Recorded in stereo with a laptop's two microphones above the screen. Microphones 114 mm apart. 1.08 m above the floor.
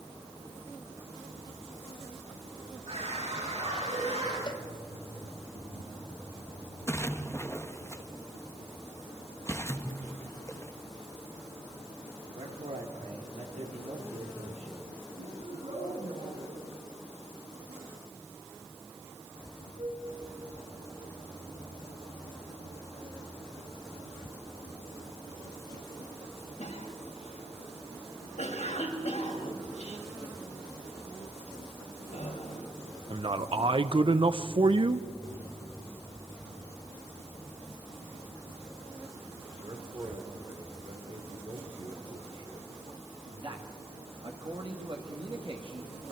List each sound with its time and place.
2.9 s a scream: 90° right, 7 m; by 4.4 s 85° right, 8.5 m
4.5 s a cowbell: 40° left (ahead or behind), 1.1 m
6.9 s a splash: 25° left (ahead or behind), 0.9 m
12.3 s a man speaking: 80° right, 3.5 m
15.2 s a woman speaking: 60° right (ahead or behind), 9 m
19.8 s a flute: 80° right, 5 m
26.6 s a cough: 85° left, 6 m
33.1 s a man speaking: 50° right (ahead or behind), 0.7 m
39.6 s a man speaking: 40° right (ahead or behind), 4 m
43.3 s a man speaking: 45° right (ahead or behind), 1.5 m